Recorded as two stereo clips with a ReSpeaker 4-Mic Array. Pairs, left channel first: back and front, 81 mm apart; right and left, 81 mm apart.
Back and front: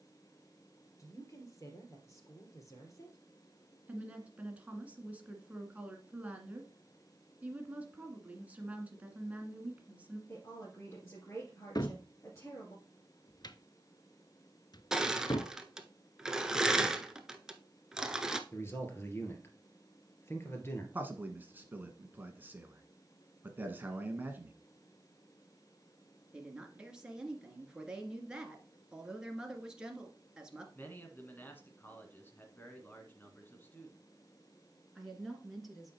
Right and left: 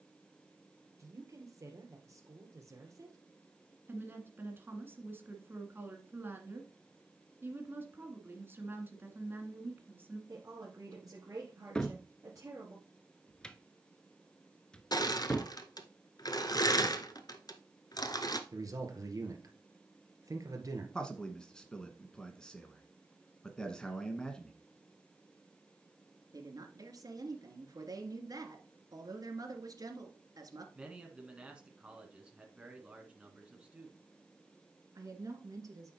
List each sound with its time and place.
1.0 s a woman speaking: 135° left, 3 m
3.9 s a woman speaking: 55° left, 1.8 m
10.3 s a woman speaking: 130° left, 2.5 m
11.8 s a cupboard door: 170° right, 0.5 m
14.9 s crushing: 80° right, 0.9 m
18.5 s a man speaking: 125° left, 2.5 m
20.9 s a man speaking: 25° right, 1.4 m
26.3 s a woman speaking: 80° left, 1.8 m
30.8 s a man speaking: 155° left, 1.6 m
35.0 s a woman speaking: 90° left, 1.8 m